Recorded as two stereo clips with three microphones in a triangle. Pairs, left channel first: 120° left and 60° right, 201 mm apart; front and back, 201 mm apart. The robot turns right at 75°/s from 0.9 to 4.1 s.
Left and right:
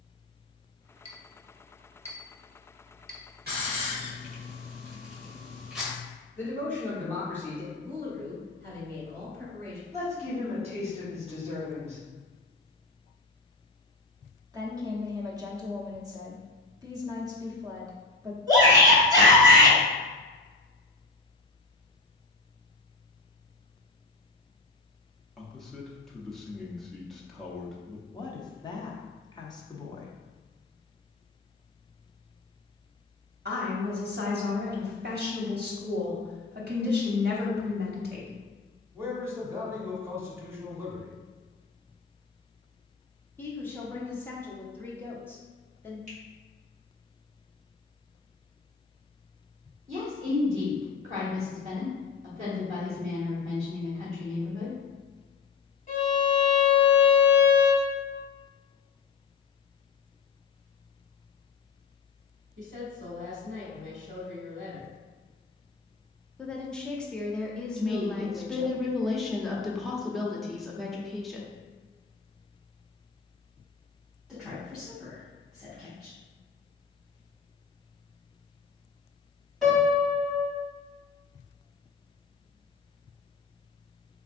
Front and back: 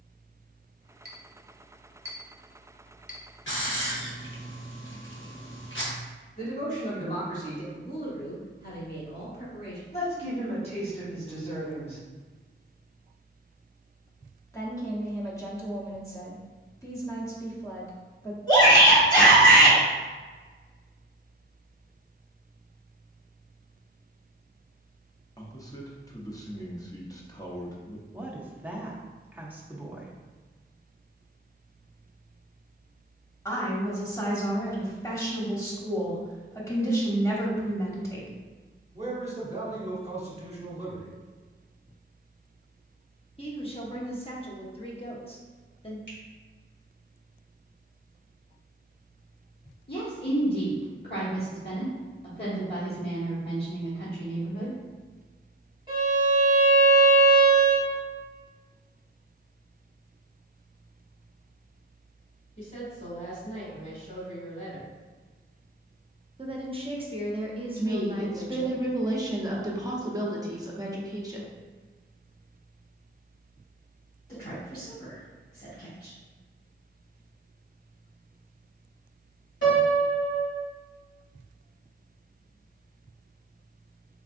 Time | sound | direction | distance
1.1 | a clink | 175° left | 0.7 m
3.5 | a hiss | 20° right | 0.9 m
6.4 | a man speaking | 45° left | 1.8 m
7.8 | a woman speaking | 30° right | 1.5 m
9.9 | a woman speaking | 30° right | 1.2 m
14.5 | a woman speaking | 40° right | 0.8 m
18.5 | a shout | 25° right | 1.1 m
25.4 | a man speaking | 35° left | 0.6 m
28.1 | a woman speaking | 115° left | 0.6 m
33.5 | a woman speaking | 70° right | 0.8 m
39.0 | a man speaking | 135° right | 0.9 m
43.4 | a woman speaking | 45° left | 0.8 m
46.1 | a finger snap | 10° right | 1.8 m
49.9 | a woman speaking | 15° right | 1.1 m
55.9 | a violin | 125° left | 1.4 m
62.6 | a woman speaking | 40° right | 1.2 m
66.4 | a woman speaking | 160° right | 0.6 m
67.8 | a woman speaking | 150° right | 0.6 m
74.3 | a woman speaking | 25° left | 1.3 m
79.6 | a piano | 30° left | 1.7 m